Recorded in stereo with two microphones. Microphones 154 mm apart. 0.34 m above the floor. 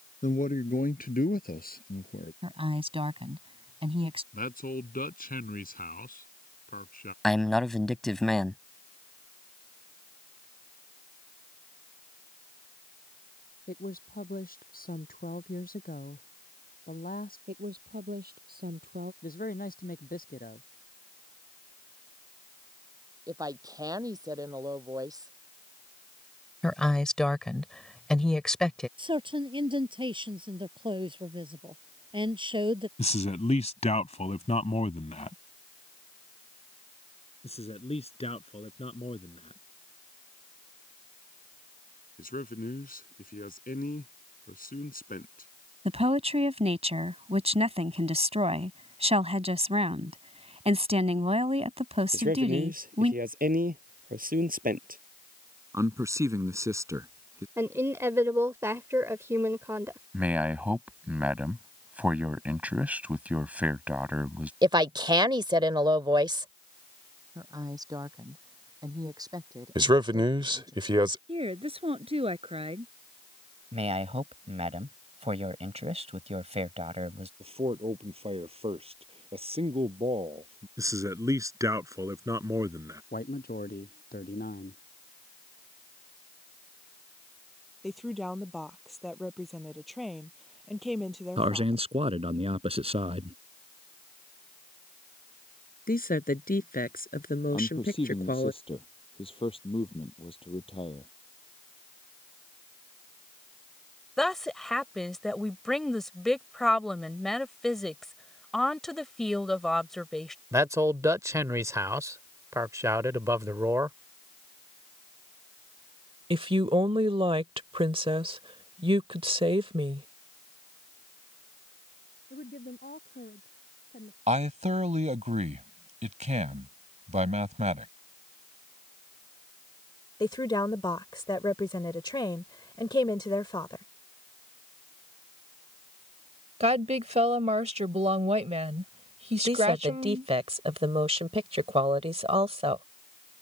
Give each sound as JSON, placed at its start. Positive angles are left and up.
{"t": 0.2, "sound": "a man speaking", "side_deg": 55}
{"t": 2.4, "sound": "a woman speaking", "side_deg": -35}
{"t": 4.3, "sound": "a man speaking", "side_deg": 70}
{"t": 7.2, "sound": "a man speaking", "side_deg": 0}
{"t": 13.7, "sound": "a woman speaking", "side_deg": 70}
{"t": 17.5, "sound": "a woman speaking", "side_deg": -80}
{"t": 19.2, "sound": "a man speaking", "side_deg": 70}
{"t": 23.3, "sound": "a woman speaking", "side_deg": -25}
{"t": 26.6, "sound": "a woman speaking", "side_deg": 5}
{"t": 29.0, "sound": "a man speaking", "side_deg": -30}
{"t": 33.0, "sound": "a man speaking", "side_deg": 45}
{"t": 37.4, "sound": "a man speaking", "side_deg": 40}
{"t": 42.2, "sound": "a man speaking", "side_deg": 70}
{"t": 45.9, "sound": "a woman speaking", "side_deg": -40}
{"t": 52.1, "sound": "a man speaking", "side_deg": -65}
{"t": 55.7, "sound": "a man speaking", "side_deg": -20}
{"t": 57.6, "sound": "a woman speaking", "side_deg": -20}
{"t": 60.1, "sound": "a man speaking", "side_deg": -10}
{"t": 64.6, "sound": "a woman speaking", "side_deg": -30}
{"t": 67.3, "sound": "a woman speaking", "side_deg": -25}
{"t": 69.8, "sound": "a man speaking", "side_deg": -30}
{"t": 71.3, "sound": "a woman speaking", "side_deg": -40}
{"t": 73.7, "sound": "a man speaking", "side_deg": -45}
{"t": 77.4, "sound": "a man speaking", "side_deg": -40}
{"t": 80.8, "sound": "a man speaking", "side_deg": -20}
{"t": 83.1, "sound": "a man speaking", "side_deg": 75}
{"t": 87.8, "sound": "a woman speaking", "side_deg": 0}
{"t": 91.4, "sound": "a man speaking", "side_deg": -40}
{"t": 95.9, "sound": "a woman speaking", "side_deg": 70}
{"t": 97.5, "sound": "a man speaking", "side_deg": 35}
{"t": 104.2, "sound": "a woman speaking", "side_deg": 0}
{"t": 110.5, "sound": "a man speaking", "side_deg": -20}
{"t": 116.3, "sound": "a woman speaking", "side_deg": -35}
{"t": 122.3, "sound": "a woman speaking", "side_deg": 85}
{"t": 124.3, "sound": "a man speaking", "side_deg": -50}
{"t": 130.2, "sound": "a woman speaking", "side_deg": 30}
{"t": 136.6, "sound": "a woman speaking", "side_deg": -45}
{"t": 139.4, "sound": "a woman speaking", "side_deg": -40}